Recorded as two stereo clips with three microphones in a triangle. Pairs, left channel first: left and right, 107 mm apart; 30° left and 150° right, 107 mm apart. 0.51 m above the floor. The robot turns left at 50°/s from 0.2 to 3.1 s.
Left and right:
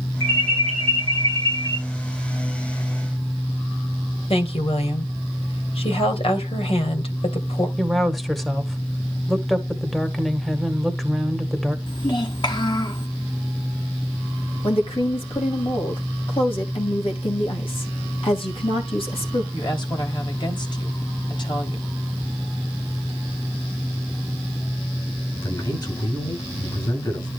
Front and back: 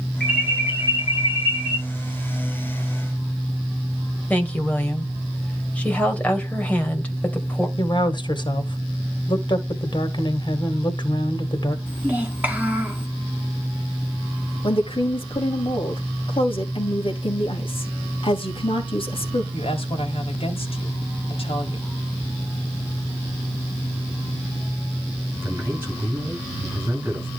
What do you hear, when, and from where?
0.2 s an alarm: 70° right, 6.5 m; by 1.8 s 150° right, 6.5 m
4.3 s a woman speaking: 105° left, 2.5 m
7.8 s a woman speaking: straight ahead, 1.6 m
11.9 s a child speaking: 135° left, 3.5 m
14.6 s a woman speaking: 60° left, 3 m
19.5 s a woman speaking: 50° left, 3 m
25.4 s a man speaking: 140° left, 7 m